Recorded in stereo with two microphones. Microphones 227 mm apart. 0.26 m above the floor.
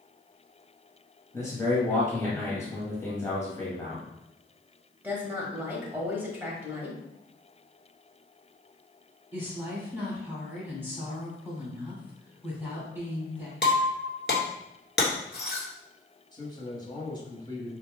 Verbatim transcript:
This very walking at night is one of the things I was afraid about. Does not like always attract like? Is life not hard and sorrowful enough without being vexed? Simpson has almost completed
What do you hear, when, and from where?
1.3 s a man speaking: 15° left (ahead or behind), 1.1 m
5.0 s a woman speaking: 10° right (ahead or behind), 1.1 m
9.3 s a woman speaking: 10° right (ahead or behind), 1.8 m
13.6 s breaking glass: 55° left (ahead or behind), 1.2 m
16.3 s a man speaking: 20° left (ahead or behind), 1.1 m